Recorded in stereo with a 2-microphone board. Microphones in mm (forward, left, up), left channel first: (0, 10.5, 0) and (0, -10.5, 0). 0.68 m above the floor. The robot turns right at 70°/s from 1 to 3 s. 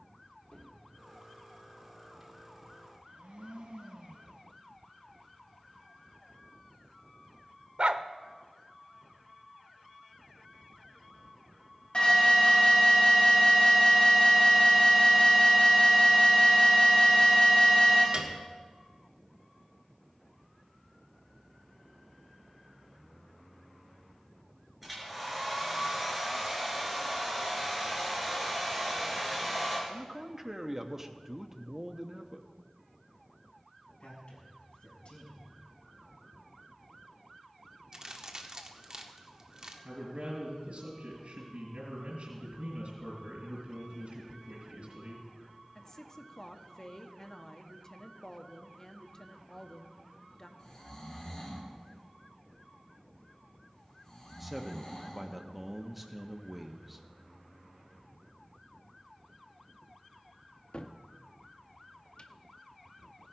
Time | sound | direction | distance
0.5 | a cupboard door | 60° left (ahead or behind) | 1.8 m
3.0 | a blender | 75° right (ahead or behind) | 2.5 m
7.8 | a dog barking | 55° right (ahead or behind) | 0.5 m
11.9 | an alarm | 40° left (ahead or behind) | 6.5 m
18.1 | a piano | 55° right (ahead or behind) | 1.4 m
24.8 | a hair dryer | 5° right (ahead or behind) | 4 m
29.9 | a man speaking | 20° right (ahead or behind) | 0.8 m
34.0 | a man speaking | 55° left (ahead or behind) | 5.5 m
37.9 | a crack | 35° right (ahead or behind) | 1.2 m
39.9 | a man speaking | 65° right (ahead or behind) | 4 m
45.8 | a woman speaking | 25° left (ahead or behind) | 0.9 m
50.6 | snoring | 25° left (ahead or behind) | 6.5 m
54.4 | a man speaking | 5° right (ahead or behind) | 0.7 m
60.7 | a cupboard door | 50° left (ahead or behind) | 0.6 m